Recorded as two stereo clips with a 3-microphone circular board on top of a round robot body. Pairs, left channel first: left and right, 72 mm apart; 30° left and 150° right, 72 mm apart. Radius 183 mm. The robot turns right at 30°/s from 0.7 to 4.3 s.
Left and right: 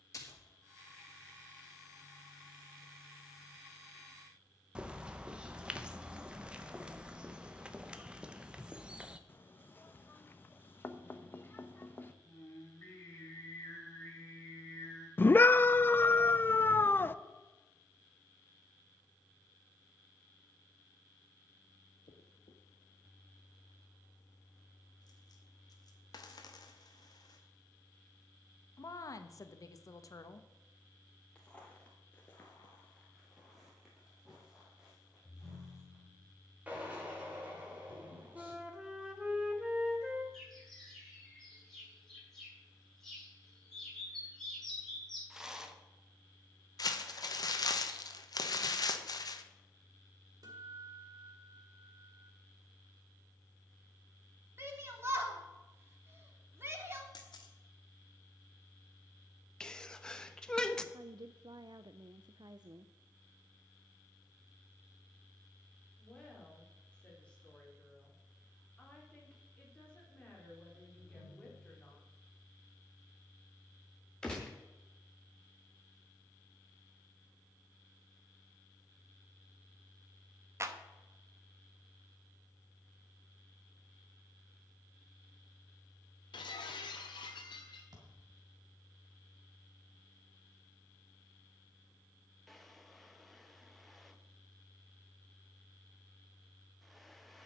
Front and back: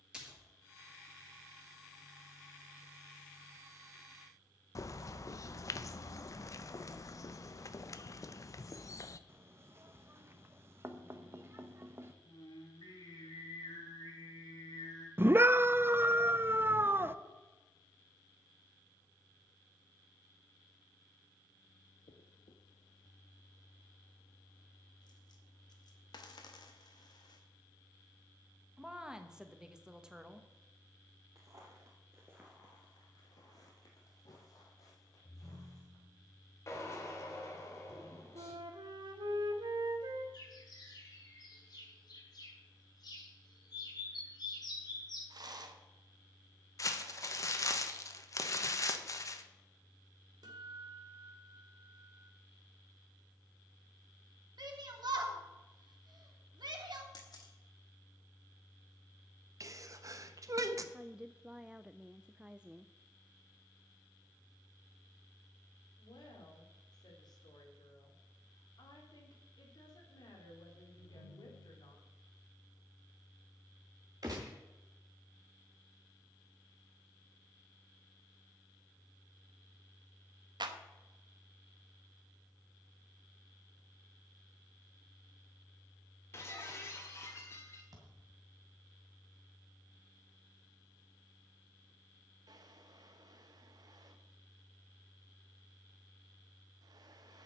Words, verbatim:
Come on, said the biggest little turtle. How you did fly out at me and surprise me. Well, said the story girl, I think it doesn't matter whether you get whipped or not.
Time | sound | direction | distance
0.1 | a splash | 130° left | 2.5 m
4.8 | a bird | 10° right | 0.7 m
9.3 | knocking | 155° left | 0.8 m
12.2 | singing | 35° left | 4.5 m
15.2 | a scream | 155° left | 0.6 m
22.1 | a dropped coin | 55° left | 0.8 m
28.8 | a woman speaking | 130° left | 1.3 m
31.4 | footsteps | 165° left | 2 m
35.2 | a ringtone | 10° right | 6.5 m
36.7 | a drill | 20° right | 3 m
38.4 | a flute | 170° right | 0.9 m
40.3 | a bird | 5° left | 5.5 m
45.3 | a rattle | 170° right | 1.4 m
46.8 | crumpling | 70° left | 1.5 m
50.4 | a guitar | 120° right | 2 m
54.6 | a shout | 145° right | 3 m
57.1 | a camera shutter | 65° left | 1.1 m
59.6 | a sneeze | 170° left | 1.3 m
60.9 | a woman speaking | 70° right | 0.5 m
66.0 | a woman speaking | 15° left | 4 m
71.0 | a ringtone | 35° right | 6 m
74.2 | a gunshot | 170° left | 0.7 m
80.6 | a clap | 140° right | 1.1 m
86.3 | breaking glass | 85° left | 1.4 m
87.9 | a thud | 115° right | 2 m
92.5 | a drawer | straight behind | 0.6 m